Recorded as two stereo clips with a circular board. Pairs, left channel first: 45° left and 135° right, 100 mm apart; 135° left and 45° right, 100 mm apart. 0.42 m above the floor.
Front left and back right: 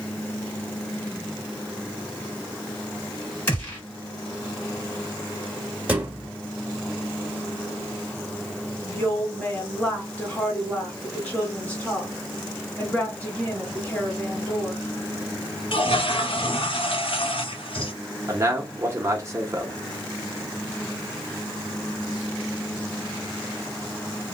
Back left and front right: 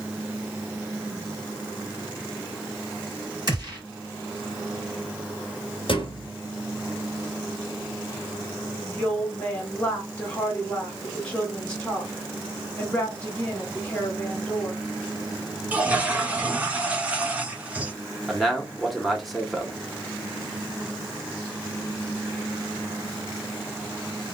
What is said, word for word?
The old man laughed a hearty laugh at the children's talk, and rapped again at the caravan door. And now, what am I to say further?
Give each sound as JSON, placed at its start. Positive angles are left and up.
{"t": 3.5, "sound": "a gunshot", "azimuth_deg": -15, "distance_m": 2.0}
{"t": 5.9, "sound": "a thud", "azimuth_deg": 150, "distance_m": 1.2}
{"t": 8.9, "sound": "a woman speaking", "azimuth_deg": 85, "distance_m": 1.4}
{"t": 15.7, "sound": "a toilet flushing", "azimuth_deg": 30, "distance_m": 0.8}
{"t": 18.3, "sound": "a man speaking", "azimuth_deg": -135, "distance_m": 0.8}